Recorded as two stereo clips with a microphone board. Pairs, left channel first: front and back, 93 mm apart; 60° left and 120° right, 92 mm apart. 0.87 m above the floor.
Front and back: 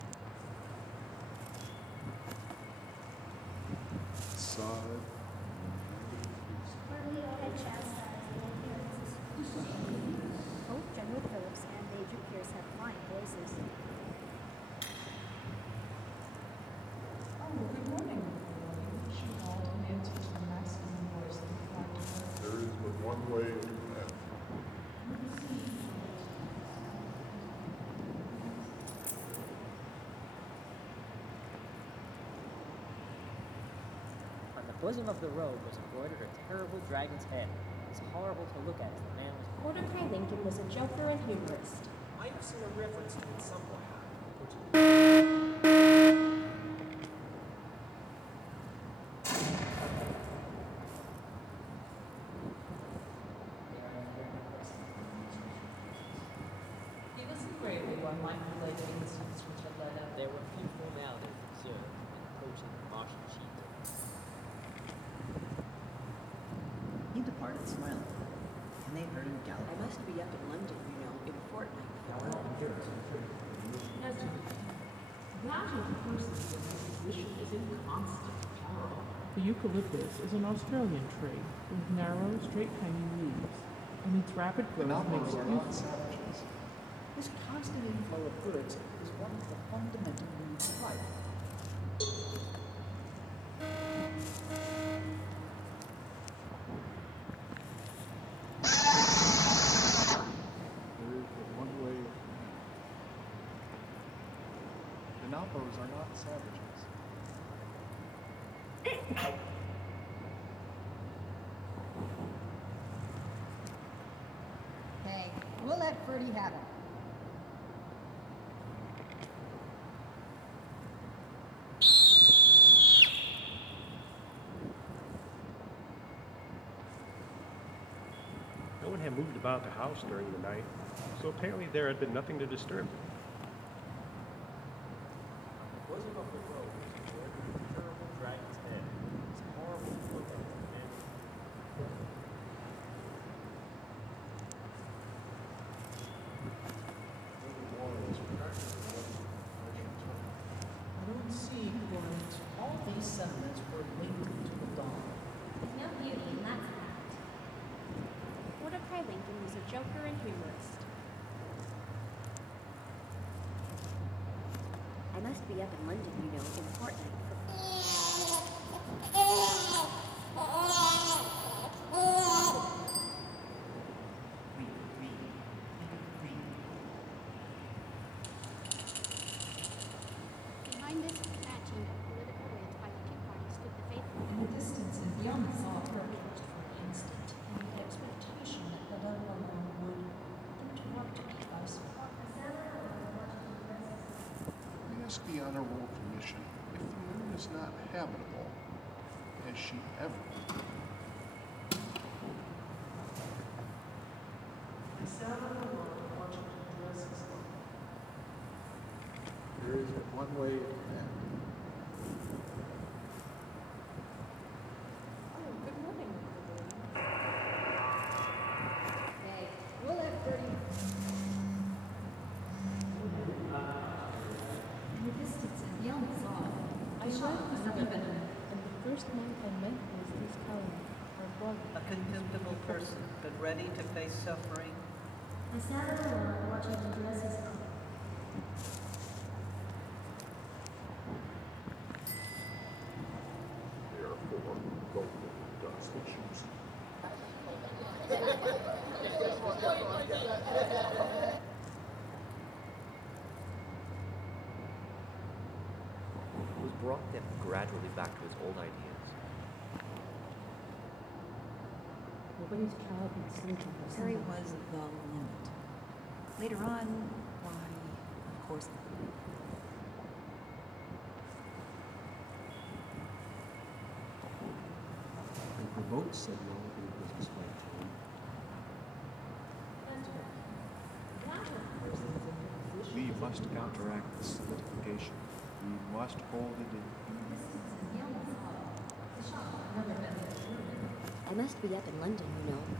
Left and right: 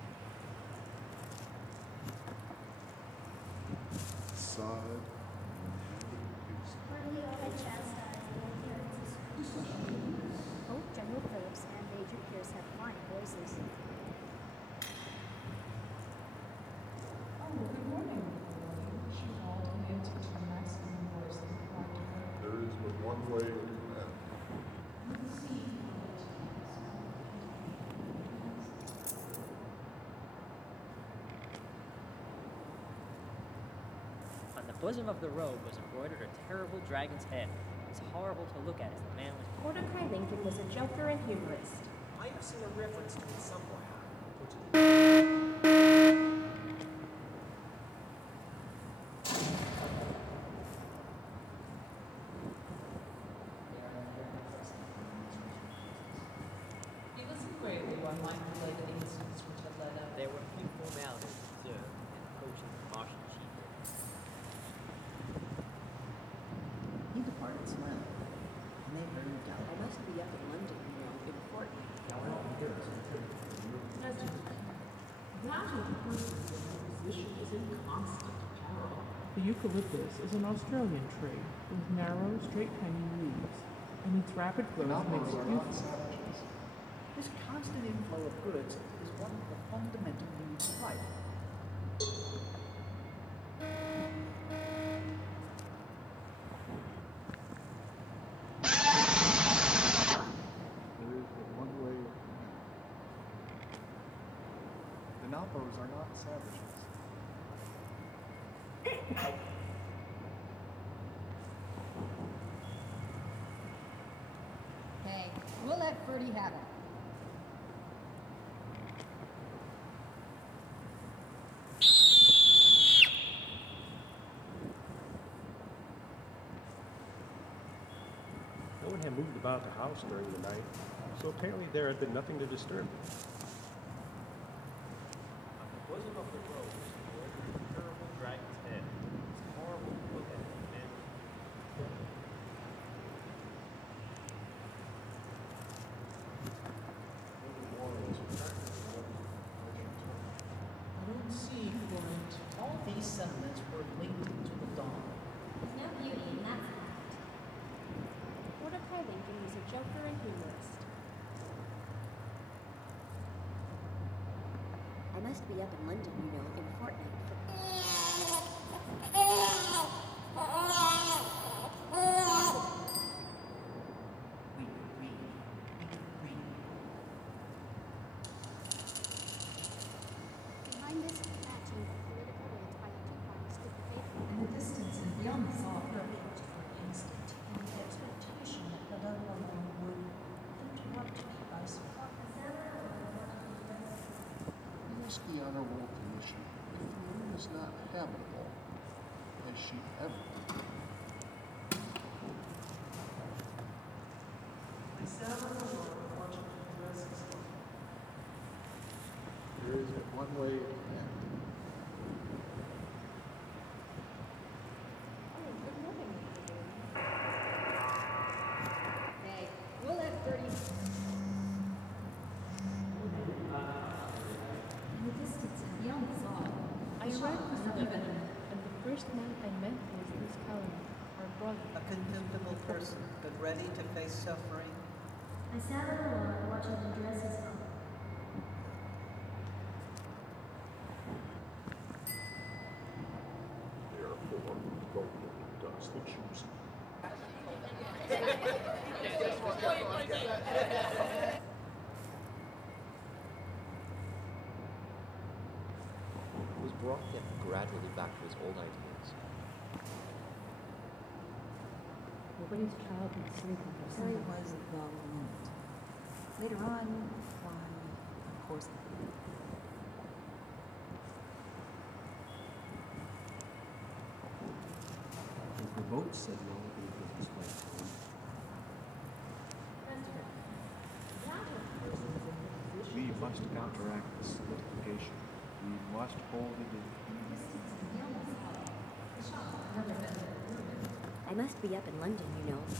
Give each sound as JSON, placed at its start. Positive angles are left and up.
{"t": 4.3, "sound": "a man speaking", "azimuth_deg": -95, "distance_m": 1.0}
{"t": 6.9, "sound": "a woman speaking", "azimuth_deg": 100, "distance_m": 5.5}
{"t": 9.3, "sound": "a man speaking", "azimuth_deg": -25, "distance_m": 7.0}
{"t": 10.7, "sound": "a woman speaking", "azimuth_deg": 115, "distance_m": 1.1}
{"t": 14.8, "sound": "breaking glass", "azimuth_deg": 10, "distance_m": 6.0}
{"t": 17.4, "sound": "a woman speaking", "azimuth_deg": -55, "distance_m": 7.0}
{"t": 22.4, "sound": "a man speaking", "azimuth_deg": -60, "distance_m": 2.5}
{"t": 25.0, "sound": "a woman speaking", "azimuth_deg": -20, "distance_m": 10.0}
{"t": 28.8, "sound": "a dropped coin", "azimuth_deg": -70, "distance_m": 1.2}
{"t": 34.6, "sound": "a man speaking", "azimuth_deg": 155, "distance_m": 0.6}
{"t": 39.6, "sound": "a woman speaking", "azimuth_deg": -5, "distance_m": 1.9}
{"t": 42.2, "sound": "a man speaking", "azimuth_deg": 115, "distance_m": 3.0}
{"t": 44.7, "sound": "an alarm", "azimuth_deg": -160, "distance_m": 1.1}
{"t": 49.2, "sound": "an explosion", "azimuth_deg": 60, "distance_m": 1.7}
{"t": 53.7, "sound": "a man speaking", "azimuth_deg": 35, "distance_m": 9.5}
{"t": 57.1, "sound": "a woman speaking", "azimuth_deg": 55, "distance_m": 5.0}
{"t": 60.2, "sound": "a man speaking", "azimuth_deg": 175, "distance_m": 0.8}
{"t": 63.8, "sound": "keys jangling", "azimuth_deg": 45, "distance_m": 9.0}
{"t": 67.1, "sound": "a man speaking", "azimuth_deg": -90, "distance_m": 1.4}
{"t": 69.7, "sound": "a woman speaking", "azimuth_deg": 85, "distance_m": 2.5}
{"t": 72.0, "sound": "a man speaking", "azimuth_deg": 35, "distance_m": 6.0}
{"t": 74.0, "sound": "a woman speaking", "azimuth_deg": 75, "distance_m": 6.5}
{"t": 79.4, "sound": "a woman speaking", "azimuth_deg": 120, "distance_m": 0.6}
{"t": 84.8, "sound": "a man speaking", "azimuth_deg": 90, "distance_m": 5.0}
{"t": 87.2, "sound": "a man speaking", "azimuth_deg": -10, "distance_m": 2.0}
{"t": 90.6, "sound": "a chime", "azimuth_deg": -125, "distance_m": 1.0}
{"t": 92.0, "sound": "a cowbell", "azimuth_deg": 20, "distance_m": 3.5}
{"t": 93.6, "sound": "an alarm", "azimuth_deg": 90, "distance_m": 4.0}
{"t": 98.6, "sound": "a scream", "azimuth_deg": -45, "distance_m": 0.6}
{"t": 101.0, "sound": "a man speaking", "azimuth_deg": 95, "distance_m": 0.5}
{"t": 105.2, "sound": "a man speaking", "azimuth_deg": 115, "distance_m": 1.0}
{"t": 108.8, "sound": "a sneeze", "azimuth_deg": 85, "distance_m": 1.0}
{"t": 115.0, "sound": "a woman speaking", "azimuth_deg": -145, "distance_m": 0.9}
{"t": 121.8, "sound": "a scream", "azimuth_deg": 150, "distance_m": 1.3}
{"t": 128.8, "sound": "a man speaking", "azimuth_deg": 75, "distance_m": 0.8}
{"t": 135.6, "sound": "a man speaking", "azimuth_deg": 130, "distance_m": 2.0}
{"t": 141.6, "sound": "a toilet flushing", "azimuth_deg": 115, "distance_m": 3.0}
{"t": 147.4, "sound": "a man speaking", "azimuth_deg": 80, "distance_m": 5.5}
{"t": 151.0, "sound": "a woman speaking", "azimuth_deg": 50, "distance_m": 3.0}
{"t": 152.6, "sound": "a man speaking", "azimuth_deg": -25, "distance_m": 3.5}
{"t": 155.6, "sound": "a woman speaking", "azimuth_deg": 60, "distance_m": 6.0}
{"t": 158.6, "sound": "a woman speaking", "azimuth_deg": 85, "distance_m": 1.5}
{"t": 165.1, "sound": "a woman speaking", "azimuth_deg": -70, "distance_m": 1.0}
{"t": 167.5, "sound": "a baby crying", "azimuth_deg": -10, "distance_m": 1.7}
{"t": 172.9, "sound": "a bicycle bell", "azimuth_deg": -25, "distance_m": 3.0}
{"t": 174.5, "sound": "a man speaking", "azimuth_deg": 100, "distance_m": 6.5}
{"t": 178.2, "sound": "a bell", "azimuth_deg": 65, "distance_m": 1.3}
{"t": 180.7, "sound": "a woman speaking", "azimuth_deg": -115, "distance_m": 0.9}
{"t": 184.3, "sound": "a woman speaking", "azimuth_deg": 5, "distance_m": 6.5}
{"t": 185.9, "sound": "a woman speaking", "azimuth_deg": 5, "distance_m": 4.0}
{"t": 192.2, "sound": "a woman speaking", "azimuth_deg": -50, "distance_m": 5.5}
{"t": 194.9, "sound": "a man speaking", "azimuth_deg": -95, "distance_m": 1.3}
{"t": 200.3, "sound": "a rattle", "azimuth_deg": 30, "distance_m": 1.4}
{"t": 201.7, "sound": "crushing", "azimuth_deg": -5, "distance_m": 1.0}
{"t": 205.0, "sound": "a woman speaking", "azimuth_deg": -35, "distance_m": 7.0}
{"t": 209.6, "sound": "a man speaking", "azimuth_deg": 45, "distance_m": 2.0}
{"t": 215.3, "sound": "a woman speaking", "azimuth_deg": 90, "distance_m": 3.5}
{"t": 216.9, "sound": "a buzzer", "azimuth_deg": 20, "distance_m": 1.0}
{"t": 219.2, "sound": "a woman speaking", "azimuth_deg": -25, "distance_m": 2.5}
{"t": 220.7, "sound": "a phone buzzing", "azimuth_deg": 100, "distance_m": 7.0}
{"t": 222.9, "sound": "a man speaking", "azimuth_deg": 10, "distance_m": 6.5}
{"t": 224.9, "sound": "a woman speaking", "azimuth_deg": 75, "distance_m": 9.0}
{"t": 227.0, "sound": "a woman speaking", "azimuth_deg": -20, "distance_m": 1.4}
{"t": 231.7, "sound": "a man speaking", "azimuth_deg": -70, "distance_m": 1.9}
{"t": 235.5, "sound": "a woman speaking", "azimuth_deg": -10, "distance_m": 6.0}
{"t": 242.1, "sound": "a bicycle bell", "azimuth_deg": 130, "distance_m": 4.0}
{"t": 243.9, "sound": "a man speaking", "azimuth_deg": -55, "distance_m": 2.0}
{"t": 247.0, "sound": "laughter", "azimuth_deg": 145, "distance_m": 0.5}
{"t": 256.6, "sound": "a man speaking", "azimuth_deg": -115, "distance_m": 0.8}
{"t": 262.4, "sound": "a woman speaking", "azimuth_deg": 130, "distance_m": 1.3}
{"t": 263.9, "sound": "a woman speaking", "azimuth_deg": 85, "distance_m": 1.3}
{"t": 275.6, "sound": "a man speaking", "azimuth_deg": -165, "distance_m": 1.1}
{"t": 279.8, "sound": "a woman speaking", "azimuth_deg": 5, "distance_m": 3.0}
{"t": 282.9, "sound": "a man speaking", "azimuth_deg": 105, "distance_m": 0.9}
{"t": 287.0, "sound": "a woman speaking", "azimuth_deg": 105, "distance_m": 6.5}
{"t": 291.3, "sound": "a woman speaking", "azimuth_deg": 0, "distance_m": 0.9}